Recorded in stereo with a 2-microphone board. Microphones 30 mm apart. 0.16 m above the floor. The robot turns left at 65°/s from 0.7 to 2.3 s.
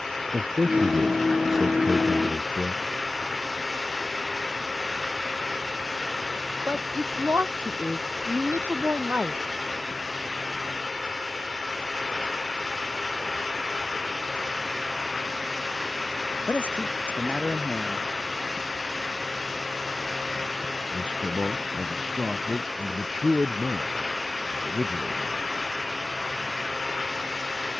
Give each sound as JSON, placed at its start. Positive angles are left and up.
{"t": 0.3, "sound": "a man speaking", "azimuth_deg": -115}
{"t": 6.7, "sound": "a woman speaking", "side_deg": -75}
{"t": 16.5, "sound": "a man speaking", "side_deg": 75}
{"t": 20.9, "sound": "a man speaking", "side_deg": -40}